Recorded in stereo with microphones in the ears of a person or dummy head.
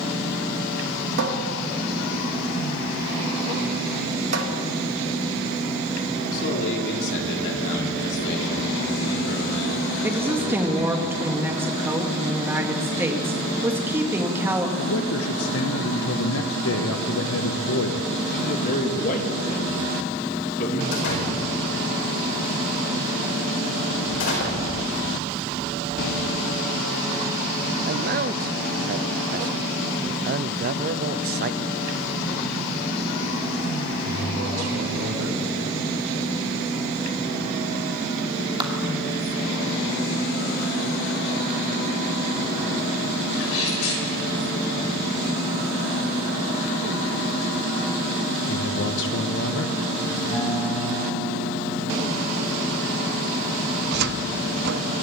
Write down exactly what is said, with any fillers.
Existing war between Mexico and the United States was keeping California. The should stand until the next day after the head is boiled. She is very white. But a mount, an ungovernable excitement.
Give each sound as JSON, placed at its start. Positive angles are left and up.
{"t": 1.2, "sound": "a cupboard door", "side_deg": -60, "distance_m": 2.0}
{"t": 6.3, "sound": "a man speaking", "side_deg": 70, "distance_m": 4.0}
{"t": 10.0, "sound": "a woman speaking", "side_deg": -10, "distance_m": 2.5}
{"t": 14.8, "sound": "a man speaking", "side_deg": 80, "distance_m": 1.2}
{"t": 18.3, "sound": "a man speaking", "side_deg": 50, "distance_m": 2.5}
{"t": 20.9, "sound": "a door slam", "side_deg": 65, "distance_m": 5.0}
{"t": 27.9, "sound": "a man speaking", "side_deg": -45, "distance_m": 0.5}
{"t": 34.0, "sound": "a man speaking", "side_deg": -85, "distance_m": 6.0}
{"t": 38.6, "sound": "a clap", "side_deg": -25, "distance_m": 2.5}
{"t": 43.3, "sound": "a sneeze", "side_deg": 85, "distance_m": 6.0}
{"t": 48.5, "sound": "a man speaking", "side_deg": 75, "distance_m": 1.3}
{"t": 50.3, "sound": "a guitar", "side_deg": 40, "distance_m": 8.0}
{"t": 53.9, "sound": "a cupboard door", "side_deg": -60, "distance_m": 0.7}